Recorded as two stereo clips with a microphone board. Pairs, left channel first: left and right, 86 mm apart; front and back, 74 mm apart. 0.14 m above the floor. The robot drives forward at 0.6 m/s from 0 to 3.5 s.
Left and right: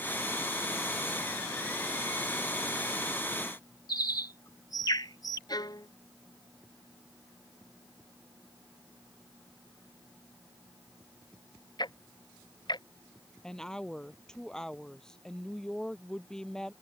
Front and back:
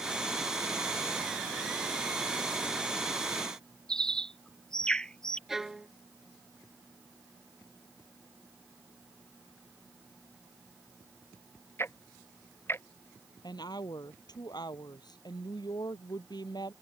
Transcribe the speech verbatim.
An hour, two hours, and New York would be met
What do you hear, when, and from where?
3.9 s a bird: 75° left
5.5 s a violin: 95° left
11.8 s ticking: 55° left
13.4 s a woman speaking: 5° left